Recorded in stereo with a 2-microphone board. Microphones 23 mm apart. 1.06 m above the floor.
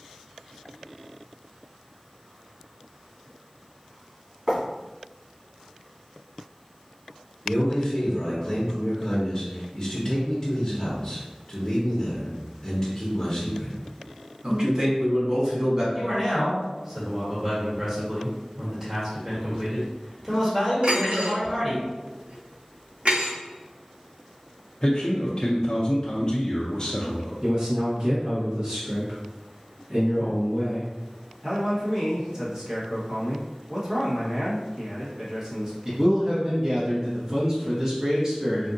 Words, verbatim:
The only favor I claim from your kindness is to take me to his house, to leave me there, and to keep my secret. Don't you think we would both feel better? You are now, said the Wogglebug aggressively, when the task had been completed, the most valuable member of our party. Pension of ten thousand pounds a year was settled. You must now get out of the script in your own way. Not one for me, said the Scarecrow calmly. What's wrong, my man? He added, addressing the... It will have been gathered that the funds for this great experiment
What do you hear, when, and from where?
4.5 s writing: 45° right (ahead or behind), 1.9 m
7.5 s a man speaking: 20° left (ahead or behind), 1.0 m
14.4 s a man speaking: 45° right (ahead or behind), 1.6 m
15.9 s a man speaking: 15° right (ahead or behind), 1.6 m
20.8 s cutlery clinking: 70° right (ahead or behind), 1.1 m
24.8 s a man speaking: 35° left (ahead or behind), 0.6 m
27.4 s a man speaking: 30° right (ahead or behind), 1.1 m
31.4 s a man speaking: 20° right (ahead or behind), 1.1 m
35.9 s a man speaking: 30° right (ahead or behind), 1.3 m